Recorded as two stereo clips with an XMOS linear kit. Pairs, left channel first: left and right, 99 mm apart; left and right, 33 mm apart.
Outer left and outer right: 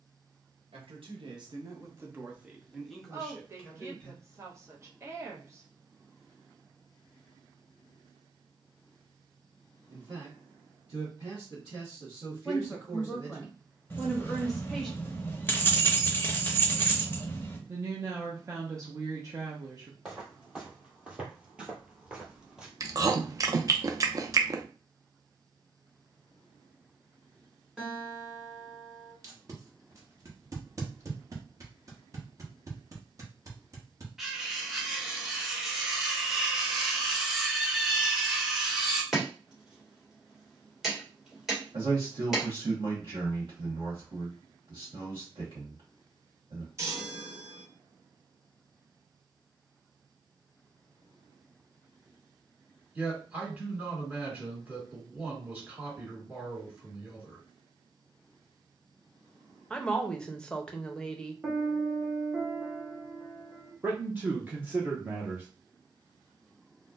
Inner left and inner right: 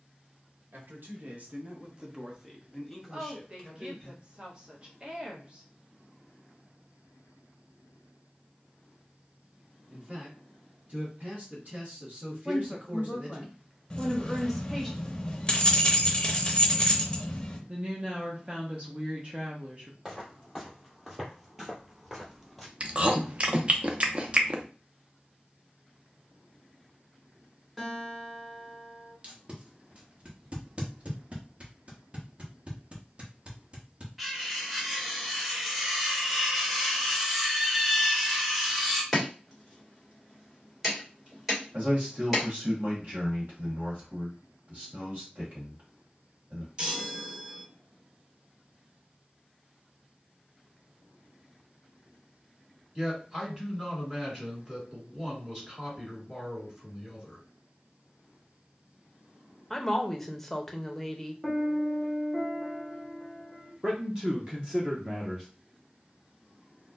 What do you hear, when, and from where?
0.7 s a man speaking: 75° right (ahead or behind), 1.0 m; by 4.1 s 20° left (ahead or behind), 1.9 m
3.1 s a woman speaking: 30° right (ahead or behind), 1.1 m
9.9 s a man speaking: 65° right (ahead or behind), 1.5 m
12.4 s a woman speaking: centre (ahead or behind), 1.0 m
13.9 s keys jangling: 25° left (ahead or behind), 0.7 m
17.7 s a woman speaking: 35° right (ahead or behind), 0.6 m
20.1 s footsteps: 10° right (ahead or behind), 2.0 m; by 22.7 s 5° right (ahead or behind), 1.5 m
22.8 s chewing: 35° right (ahead or behind), 0.5 m
27.8 s a guitar: 5° right (ahead or behind), 1.8 m
29.2 s tape being pulled: 35° right (ahead or behind), 1.0 m
34.2 s cutlery clinking: 5° right (ahead or behind), 1.0 m
39.1 s chopping: 5° right (ahead or behind), 1.8 m
41.7 s a man speaking: 60° right (ahead or behind), 1.5 m
46.8 s a chime: 30° right (ahead or behind), 1.6 m
53.0 s a man speaking: 15° right (ahead or behind), 2 m
59.7 s a woman speaking: 10° left (ahead or behind), 0.7 m
61.4 s a piano: 15° right (ahead or behind), 0.8 m
63.8 s a man speaking: 20° right (ahead or behind), 0.6 m